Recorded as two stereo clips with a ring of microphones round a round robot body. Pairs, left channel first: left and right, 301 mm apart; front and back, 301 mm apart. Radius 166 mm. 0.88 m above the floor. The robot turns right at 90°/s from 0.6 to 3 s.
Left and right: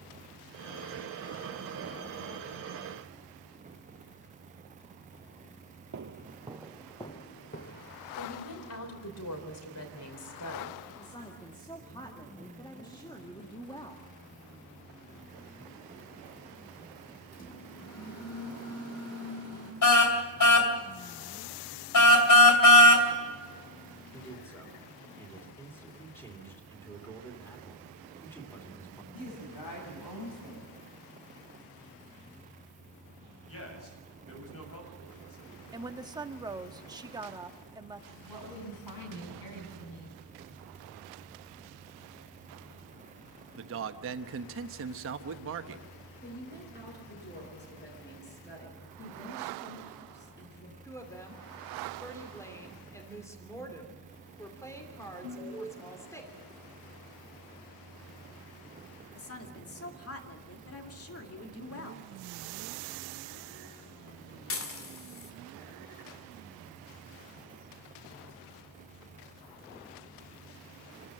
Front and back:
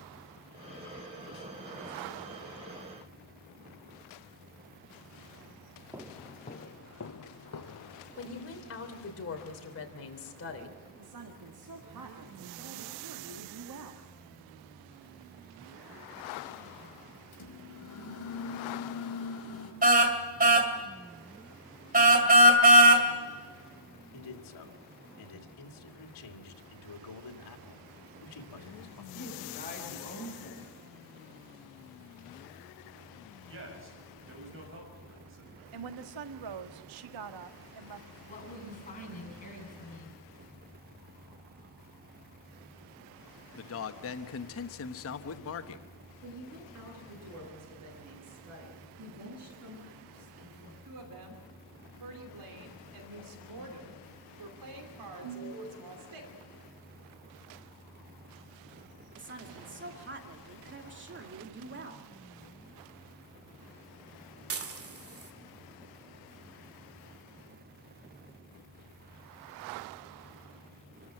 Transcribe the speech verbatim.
When the sun rose, she got up and left. What will you find and carry for me? The dog then contents himself with barking. When you went out of the door, Mister Redmayne's study, he then two of them, Bertie Blaine and at least Morgan, were playing cards for a small stake. The sun has been so hot lately that I was sure you would do well.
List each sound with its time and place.
5.9 s footsteps: 105° right, 1.1 m; by 8.0 s 30° left, 2 m
8.2 s a woman speaking: 45° left, 3 m
11.0 s a woman speaking: 165° left, 1.8 m
17.3 s a microwave: 40° left, 5.5 m
19.8 s a car horn: 120° left, 2.5 m
24.1 s a man speaking: 5° left, 2.5 m
29.1 s a woman speaking: 65° left, 6.5 m
33.5 s a man speaking: 135° left, 7 m
35.7 s a woman speaking: 165° right, 1.3 m
38.2 s a woman speaking: 65° left, 8.5 m
43.6 s a man speaking: 45° right, 1.0 m
46.2 s a woman speaking: 145° left, 9.5 m
50.9 s a woman speaking: 170° left, 3 m
55.2 s an alarm: 160° left, 5 m
59.1 s a woman speaking: 130° left, 2.5 m
64.5 s dishes clattering: 135° left, 2.5 m